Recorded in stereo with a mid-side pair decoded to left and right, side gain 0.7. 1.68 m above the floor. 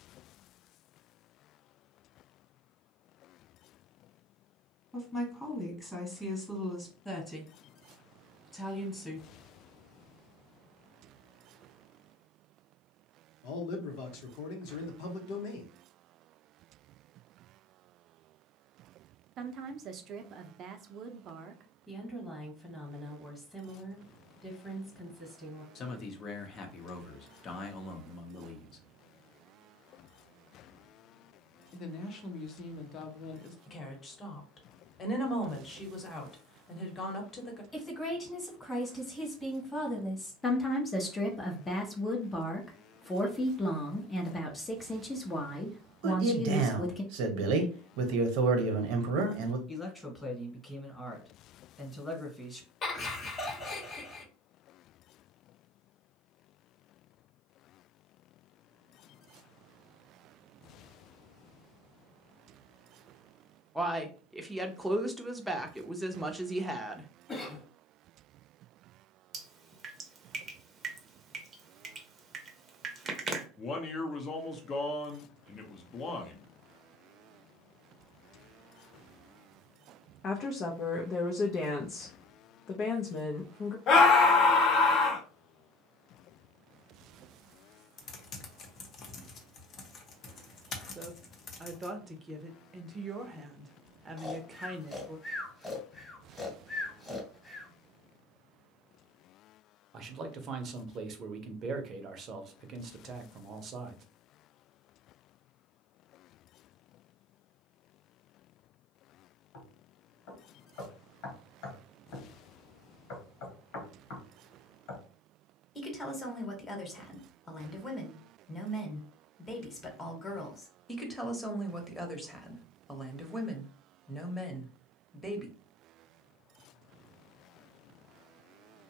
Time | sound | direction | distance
4.9 | a woman speaking | 15° left | 1.4 m
7.0 | a woman speaking | 15° left | 1.4 m
13.4 | a man speaking | 70° left | 0.9 m
19.4 | a woman speaking | 45° right | 0.6 m
21.9 | a woman speaking | 15° left | 1.3 m
25.8 | a man speaking | 45° left | 0.8 m
31.7 | a woman speaking | 45° left | 0.8 m
33.7 | a woman speaking | 30° left | 1.1 m
37.7 | a woman speaking | 15° left | 1.4 m
40.4 | a woman speaking | 20° left | 0.7 m
46.0 | a man speaking | 65° right | 0.9 m
49.7 | a man speaking | 10° left | 1.4 m
52.8 | laughter | 35° left | 1.0 m
63.8 | a man speaking | 5° right | 0.7 m
67.3 | a cough | 20° left | 1.4 m
69.3 | dripping | 30° right | 0.7 m
73.6 | a man speaking | 35° left | 0.8 m
80.2 | a woman speaking | 40° left | 0.6 m
83.9 | a scream | 50° left | 1.1 m
88.0 | typing on a keyboard | 45° left | 0.8 m
90.9 | a woman speaking | 20° right | 0.7 m
94.2 | snoring | 15° left | 1.3 m
99.9 | a man speaking | 40° right | 0.7 m
109.5 | knocking | 65° left | 1.2 m
115.8 | a woman speaking | 25° left | 1.3 m
120.9 | a woman speaking | 5° left | 1.0 m